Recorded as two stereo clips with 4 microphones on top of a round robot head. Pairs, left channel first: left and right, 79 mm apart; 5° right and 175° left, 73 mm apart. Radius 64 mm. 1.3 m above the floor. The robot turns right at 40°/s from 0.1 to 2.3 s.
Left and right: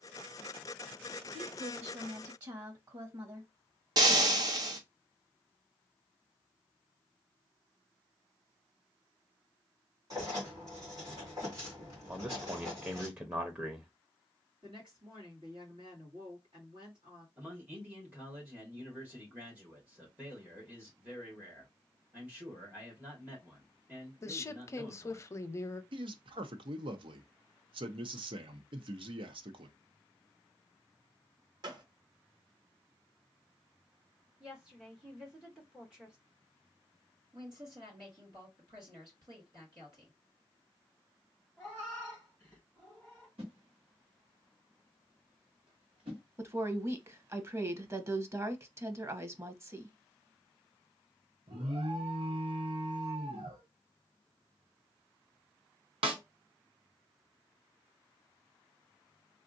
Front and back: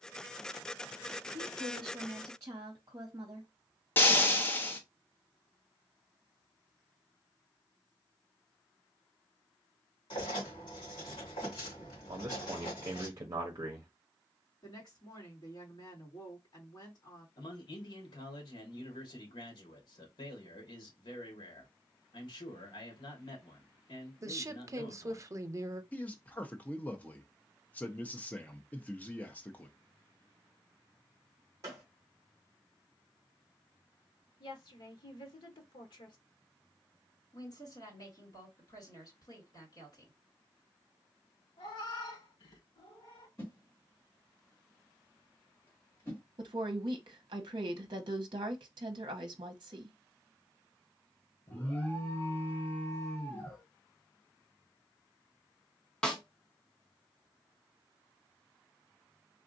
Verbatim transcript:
British romantic child, co-eth mother. On this point, Henry could not agree. The next morning, the young man awoke and went off. Among Indian college and university graduates, a failure is very rare. I'm sure I have not met one. And the ship came swiftly nearer. He is perfectly lovely, said Missus Sam enthusiastically. Yesterday, he visited the fortress. We insisted on making both the prisoners plead not guilty. But for a week I prayed that those dark, tender eyes might see.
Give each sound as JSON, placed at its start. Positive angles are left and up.
{"t": 1.3, "sound": "a woman speaking", "azimuth_deg": -165, "distance_m": 1.2}
{"t": 4.0, "sound": "frying", "azimuth_deg": -65, "distance_m": 1.0}
{"t": 10.1, "sound": "writing", "azimuth_deg": -30, "distance_m": 2.5}
{"t": 12.1, "sound": "a man speaking", "azimuth_deg": -150, "distance_m": 0.7}
{"t": 14.6, "sound": "a woman speaking", "azimuth_deg": -50, "distance_m": 2.5}
{"t": 17.4, "sound": "a man speaking", "azimuth_deg": -15, "distance_m": 1.8}
{"t": 24.2, "sound": "a woman speaking", "azimuth_deg": 140, "distance_m": 0.7}
{"t": 25.9, "sound": "a man speaking", "azimuth_deg": -75, "distance_m": 0.6}
{"t": 31.6, "sound": "a gunshot", "azimuth_deg": -120, "distance_m": 0.8}
{"t": 34.4, "sound": "a woman speaking", "azimuth_deg": -10, "distance_m": 1.0}
{"t": 37.3, "sound": "a woman speaking", "azimuth_deg": -45, "distance_m": 3.0}
{"t": 41.6, "sound": "a cat meowing", "azimuth_deg": -5, "distance_m": 1.7}
{"t": 43.4, "sound": "a whoosh", "azimuth_deg": -65, "distance_m": 1.5}
{"t": 46.4, "sound": "a woman speaking", "azimuth_deg": -145, "distance_m": 0.8}
{"t": 51.5, "sound": "an alarm", "azimuth_deg": -75, "distance_m": 0.8}
{"t": 56.0, "sound": "a snare drum", "azimuth_deg": -85, "distance_m": 0.8}